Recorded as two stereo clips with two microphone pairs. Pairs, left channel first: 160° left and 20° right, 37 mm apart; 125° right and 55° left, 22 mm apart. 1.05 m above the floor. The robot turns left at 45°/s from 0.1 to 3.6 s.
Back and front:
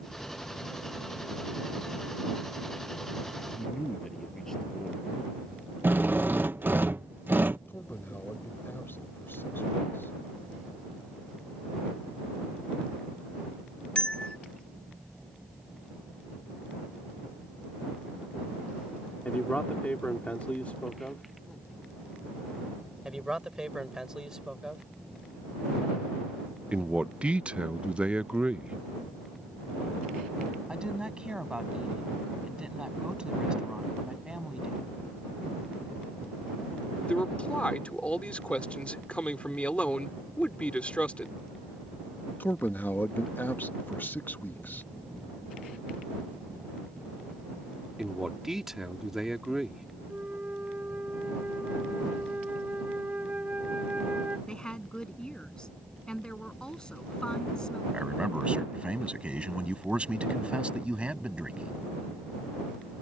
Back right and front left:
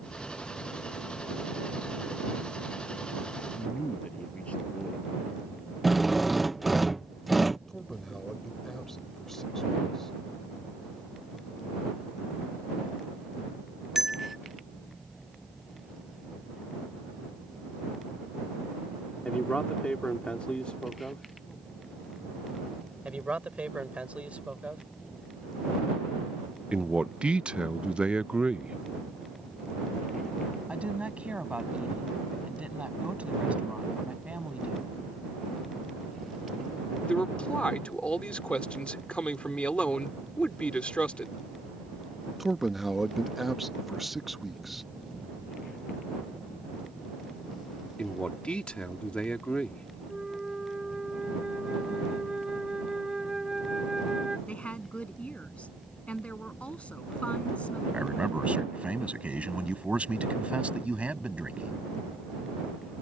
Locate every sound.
3.5 s a man speaking: 120° right; by 5.1 s 125° right
5.8 s a drill: 30° right
7.7 s a man speaking: 160° left
13.9 s a bell: 115° left
19.2 s a man speaking: 155° right
23.1 s a man speaking: 50° left
26.7 s a man speaking: 35° left
30.7 s a woman speaking: 45° left
37.0 s a man speaking: 150° right
42.4 s a man speaking: 130° left
48.0 s a man speaking: 100° right
50.1 s a flute: straight ahead
54.5 s a woman speaking: 135° right
57.9 s a man speaking: 35° left